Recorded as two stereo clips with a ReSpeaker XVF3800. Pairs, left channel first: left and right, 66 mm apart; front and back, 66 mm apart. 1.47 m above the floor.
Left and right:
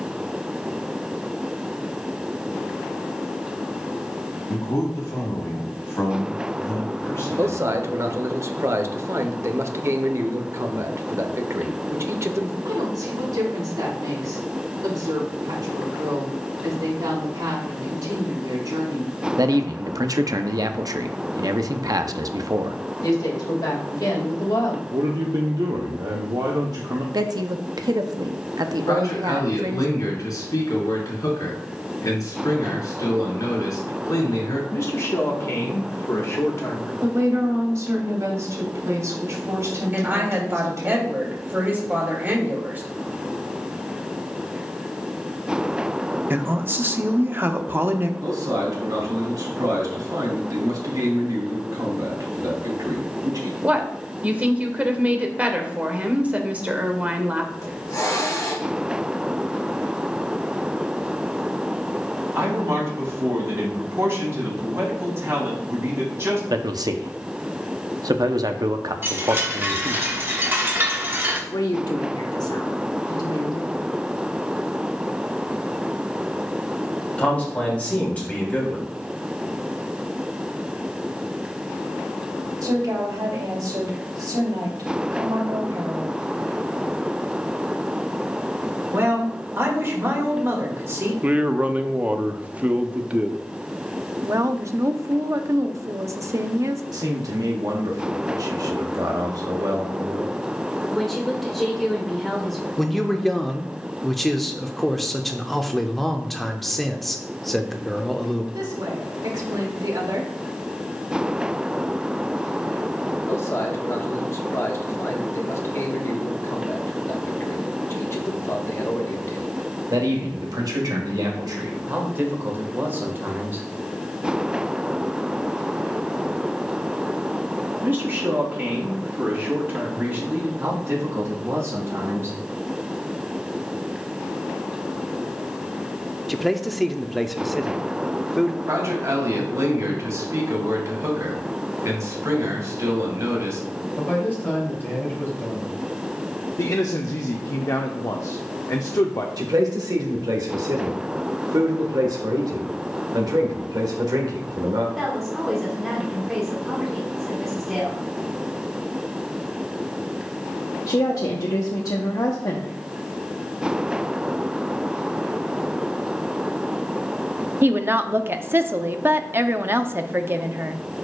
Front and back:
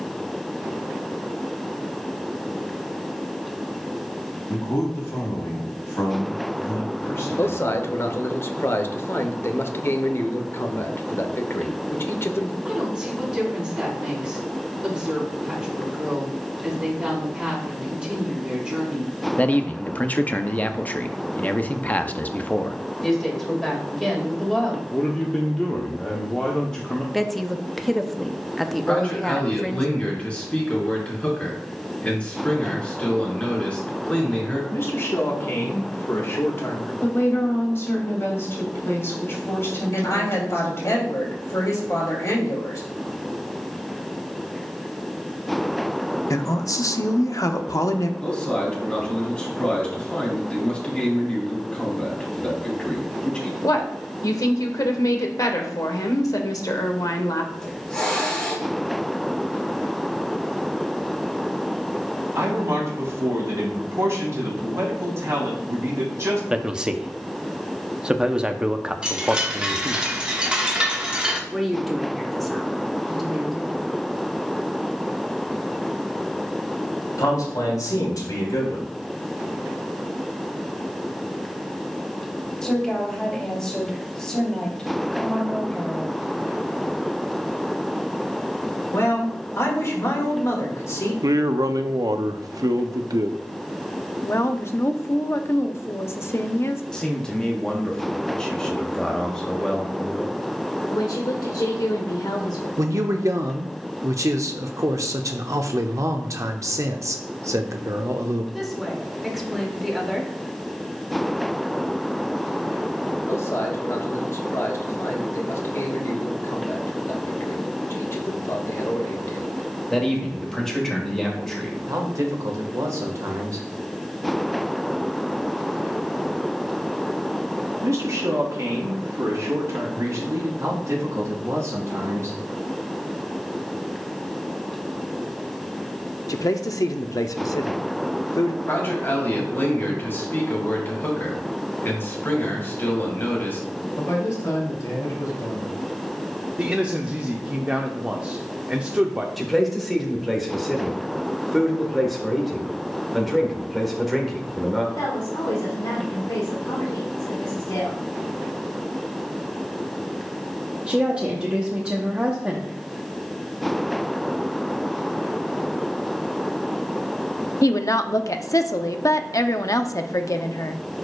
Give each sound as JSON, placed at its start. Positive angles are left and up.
{"t": 4.5, "sound": "a man speaking", "azimuth_deg": 45, "distance_m": 3.5}
{"t": 7.4, "sound": "a man speaking", "azimuth_deg": -50, "distance_m": 0.9}
{"t": 12.7, "sound": "a woman speaking", "azimuth_deg": -105, "distance_m": 4.0}
{"t": 19.4, "sound": "a man speaking", "azimuth_deg": -65, "distance_m": 0.6}
{"t": 23.0, "sound": "a woman speaking", "azimuth_deg": 85, "distance_m": 2.0}
{"t": 24.9, "sound": "a man speaking", "azimuth_deg": -80, "distance_m": 0.8}
{"t": 27.1, "sound": "a woman speaking", "azimuth_deg": -90, "distance_m": 0.5}
{"t": 28.9, "sound": "a man speaking", "azimuth_deg": 70, "distance_m": 4.0}
{"t": 34.7, "sound": "a man speaking", "azimuth_deg": 45, "distance_m": 1.4}
{"t": 37.0, "sound": "a woman speaking", "azimuth_deg": -50, "distance_m": 2.5}
{"t": 39.9, "sound": "a woman speaking", "azimuth_deg": -30, "distance_m": 2.0}
{"t": 46.3, "sound": "a man speaking", "azimuth_deg": -35, "distance_m": 0.7}
{"t": 48.2, "sound": "a man speaking", "azimuth_deg": -75, "distance_m": 3.0}
{"t": 53.6, "sound": "a woman speaking", "azimuth_deg": -25, "distance_m": 1.2}
{"t": 57.5, "sound": "a hiss", "azimuth_deg": 75, "distance_m": 3.0}
{"t": 62.4, "sound": "a man speaking", "azimuth_deg": -135, "distance_m": 3.0}
{"t": 66.5, "sound": "a man speaking", "azimuth_deg": -105, "distance_m": 0.7}
{"t": 69.0, "sound": "a chime", "azimuth_deg": -115, "distance_m": 1.2}
{"t": 71.5, "sound": "a woman speaking", "azimuth_deg": 90, "distance_m": 1.0}
{"t": 77.2, "sound": "a man speaking", "azimuth_deg": 20, "distance_m": 3.0}
{"t": 82.6, "sound": "a woman speaking", "azimuth_deg": -80, "distance_m": 3.0}
{"t": 88.9, "sound": "a man speaking", "azimuth_deg": -45, "distance_m": 1.9}
{"t": 91.2, "sound": "a man speaking", "azimuth_deg": -155, "distance_m": 0.5}
{"t": 94.2, "sound": "a woman speaking", "azimuth_deg": -50, "distance_m": 0.7}
{"t": 96.9, "sound": "a man speaking", "azimuth_deg": -80, "distance_m": 1.1}
{"t": 100.9, "sound": "a woman speaking", "azimuth_deg": 5, "distance_m": 1.1}
{"t": 102.8, "sound": "a man speaking", "azimuth_deg": 175, "distance_m": 0.6}
{"t": 108.5, "sound": "a woman speaking", "azimuth_deg": -90, "distance_m": 2.0}
{"t": 113.3, "sound": "a man speaking", "azimuth_deg": 45, "distance_m": 1.3}
{"t": 119.9, "sound": "a man speaking", "azimuth_deg": -85, "distance_m": 2.5}
{"t": 121.9, "sound": "a man speaking", "azimuth_deg": -145, "distance_m": 1.5}
{"t": 127.8, "sound": "a man speaking", "azimuth_deg": -150, "distance_m": 3.0}
{"t": 130.6, "sound": "a man speaking", "azimuth_deg": -135, "distance_m": 3.5}
{"t": 136.3, "sound": "a man speaking", "azimuth_deg": 0, "distance_m": 0.5}
{"t": 138.7, "sound": "a man speaking", "azimuth_deg": -55, "distance_m": 2.5}
{"t": 144.0, "sound": "a man speaking", "azimuth_deg": 35, "distance_m": 3.0}
{"t": 146.6, "sound": "a man speaking", "azimuth_deg": 110, "distance_m": 0.6}
{"t": 149.4, "sound": "a man speaking", "azimuth_deg": -90, "distance_m": 1.4}
{"t": 154.9, "sound": "a woman speaking", "azimuth_deg": 0, "distance_m": 1.6}
{"t": 160.9, "sound": "a woman speaking", "azimuth_deg": 105, "distance_m": 0.8}
{"t": 167.6, "sound": "a woman speaking", "azimuth_deg": -35, "distance_m": 0.6}